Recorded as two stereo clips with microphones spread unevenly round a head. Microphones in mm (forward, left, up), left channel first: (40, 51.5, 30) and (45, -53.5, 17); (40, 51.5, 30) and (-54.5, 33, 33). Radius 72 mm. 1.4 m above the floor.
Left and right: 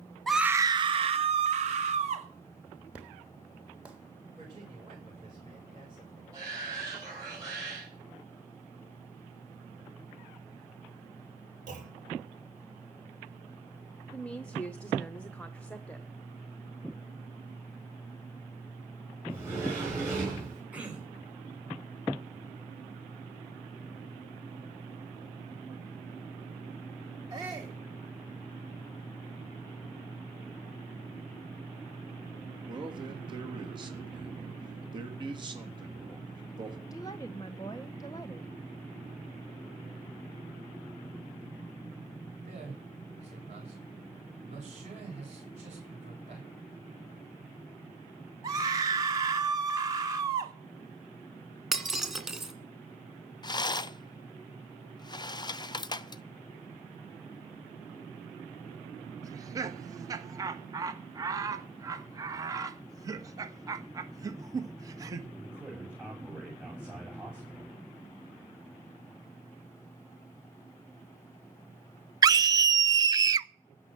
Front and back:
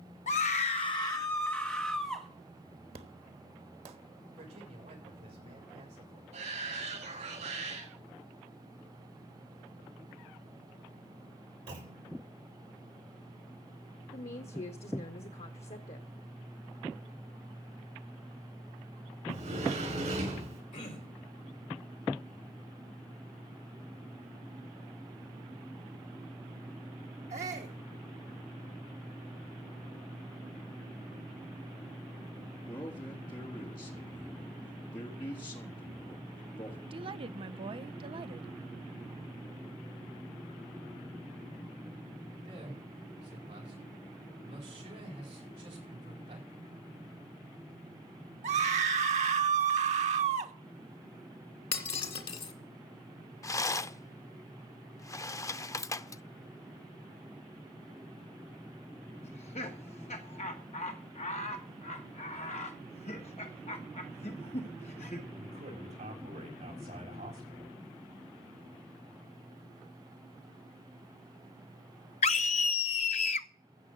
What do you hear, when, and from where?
0.3 s a scream: 10° left, 0.9 m; by 2.3 s 75° right, 3 m
3.0 s an explosion: 175° right, 1.2 m
4.4 s a man speaking: 145° right, 8 m
6.3 s a shout: 150° right, 8 m
11.7 s a clunk: 120° right, 6.5 m
14.1 s a woman speaking: 10° left, 1.1 m
19.3 s a sliding door: 165° right, 7 m
20.7 s throat clearing: 10° right, 4.5 m
27.3 s a shout: 150° right, 1.2 m
32.7 s a man speaking: 45° right, 3 m
36.9 s a woman speaking: 160° left, 0.9 m
42.5 s a man speaking: 130° right, 8.5 m
48.4 s a scream: 155° right, 1.4 m
51.7 s breaking glass: 5° left, 1.8 m
53.4 s a rattle: 50° left, 0.5 m
59.2 s laughter: 30° right, 1.5 m
65.4 s a man speaking: 170° right, 8.5 m
72.2 s a scream: 30° right, 0.7 m